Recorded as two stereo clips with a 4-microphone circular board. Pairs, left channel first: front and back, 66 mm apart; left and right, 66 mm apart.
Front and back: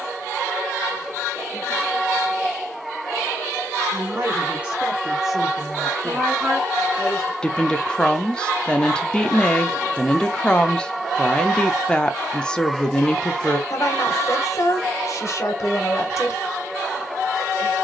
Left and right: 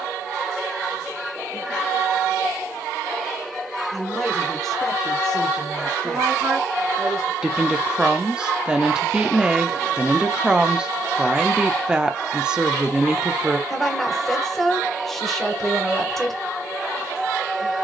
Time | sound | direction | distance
3.9 | a woman speaking | straight behind | 1.5 m
6.0 | a woman speaking | 110° right | 2 m
7.4 | a woman speaking | 40° right | 0.7 m
13.7 | a woman speaking | 5° left | 1.4 m